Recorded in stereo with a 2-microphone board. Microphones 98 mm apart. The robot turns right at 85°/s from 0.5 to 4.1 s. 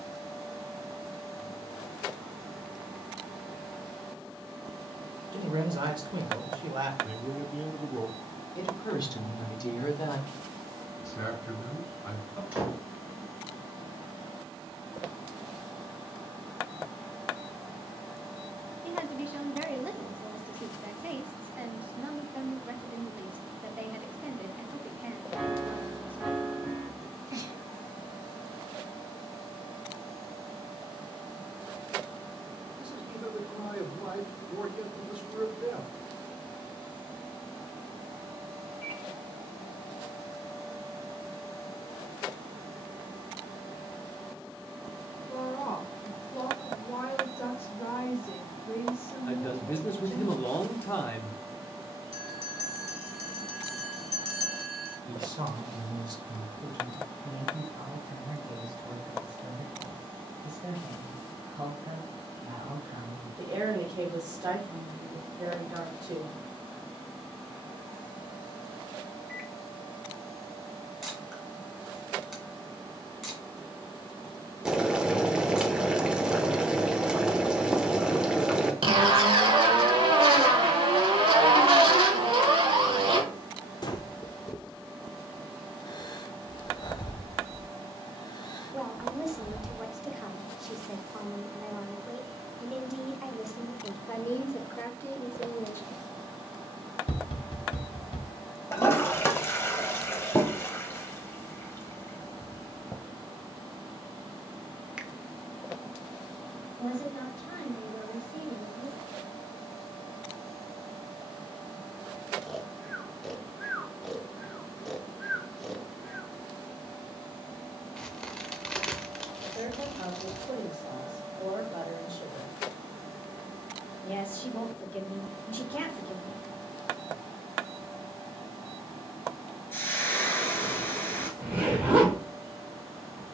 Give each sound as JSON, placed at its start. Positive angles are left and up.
{"t": 5.3, "sound": "a man speaking", "side_deg": -50, "distance_m": 1.4}
{"t": 7.0, "sound": "a man speaking", "side_deg": -10, "distance_m": 0.7}
{"t": 8.6, "sound": "a woman speaking", "side_deg": 45, "distance_m": 1.0}
{"t": 11.0, "sound": "a man speaking", "side_deg": 30, "distance_m": 3.0}
{"t": 12.5, "sound": "a door slam", "side_deg": -15, "distance_m": 2.5}
{"t": 18.8, "sound": "a woman speaking", "side_deg": -20, "distance_m": 0.8}
{"t": 25.3, "sound": "a piano", "side_deg": 0, "distance_m": 1.0}
{"t": 27.0, "sound": "a sneeze", "side_deg": -40, "distance_m": 1.2}
{"t": 32.8, "sound": "a man speaking", "side_deg": -10, "distance_m": 1.4}
{"t": 38.8, "sound": "a microwave", "side_deg": 0, "distance_m": 2.5}
{"t": 45.3, "sound": "a woman speaking", "side_deg": 25, "distance_m": 1.2}
{"t": 49.2, "sound": "a man speaking", "side_deg": 20, "distance_m": 0.8}
{"t": 52.1, "sound": "a bell", "side_deg": -85, "distance_m": 1.0}
{"t": 55.1, "sound": "a man speaking", "side_deg": -50, "distance_m": 1.4}
{"t": 57.2, "sound": "a man speaking", "side_deg": -50, "distance_m": 2.0}
{"t": 63.4, "sound": "a woman speaking", "side_deg": -35, "distance_m": 2.0}
{"t": 69.3, "sound": "a microwave", "side_deg": -5, "distance_m": 0.9}
{"t": 71.0, "sound": "a camera shutter", "side_deg": 0, "distance_m": 2.0}
{"t": 74.7, "sound": "boiling", "side_deg": -10, "distance_m": 0.8}
{"t": 78.8, "sound": "a zipper", "side_deg": -60, "distance_m": 1.2}
{"t": 83.8, "sound": "breathing", "side_deg": 45, "distance_m": 0.5}
{"t": 88.7, "sound": "a woman speaking", "side_deg": -5, "distance_m": 1.1}
{"t": 94.1, "sound": "a woman speaking", "side_deg": 25, "distance_m": 0.8}
{"t": 97.1, "sound": "tapping", "side_deg": 70, "distance_m": 0.8}
{"t": 98.7, "sound": "a toilet flushing", "side_deg": 25, "distance_m": 0.7}
{"t": 105.0, "sound": "a finger snap", "side_deg": -10, "distance_m": 0.7}
{"t": 106.8, "sound": "a woman speaking", "side_deg": 20, "distance_m": 2.0}
{"t": 112.4, "sound": "snoring", "side_deg": 0, "distance_m": 0.6}
{"t": 118.0, "sound": "a crack", "side_deg": 10, "distance_m": 0.7}
{"t": 119.5, "sound": "a woman speaking", "side_deg": -50, "distance_m": 2.0}
{"t": 124.0, "sound": "a woman speaking", "side_deg": 20, "distance_m": 1.3}
{"t": 129.7, "sound": "frying", "side_deg": 25, "distance_m": 1.1}
{"t": 131.4, "sound": "a zipper", "side_deg": -15, "distance_m": 2.0}